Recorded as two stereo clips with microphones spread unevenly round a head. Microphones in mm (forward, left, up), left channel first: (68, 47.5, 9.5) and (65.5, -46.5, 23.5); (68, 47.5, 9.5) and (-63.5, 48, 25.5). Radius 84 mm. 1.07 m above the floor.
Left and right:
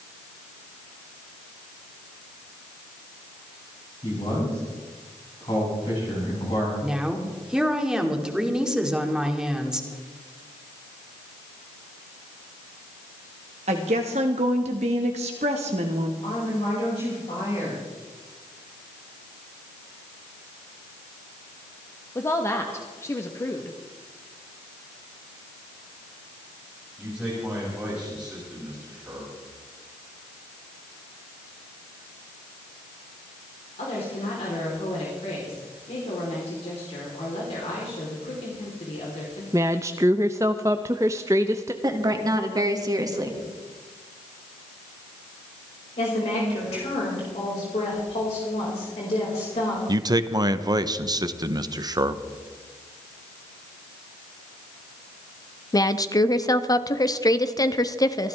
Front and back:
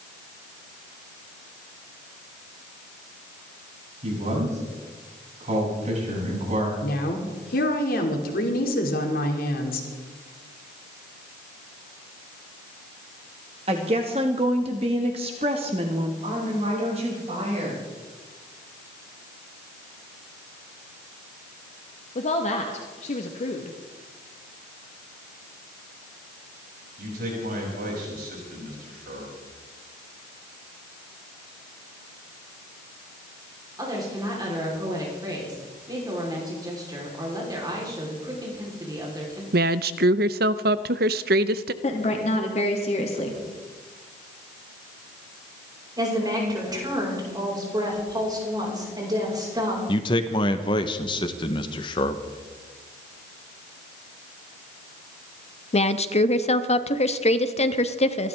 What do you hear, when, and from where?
4.0 s a man speaking: 150° left, 7.5 m
6.8 s a woman speaking: 10° right, 2.5 m
13.7 s a woman speaking: 120° right, 1.6 m
16.2 s a woman speaking: 145° left, 6 m
22.1 s a woman speaking: 30° left, 1.3 m
27.0 s a man speaking: 175° right, 7 m
33.8 s a woman speaking: 120° left, 4 m
39.5 s a woman speaking: 165° right, 0.5 m
41.8 s a woman speaking: 40° right, 2 m
46.0 s a woman speaking: 120° left, 5.5 m
49.9 s a man speaking: 45° right, 0.9 m
55.7 s a woman speaking: 40° left, 1.1 m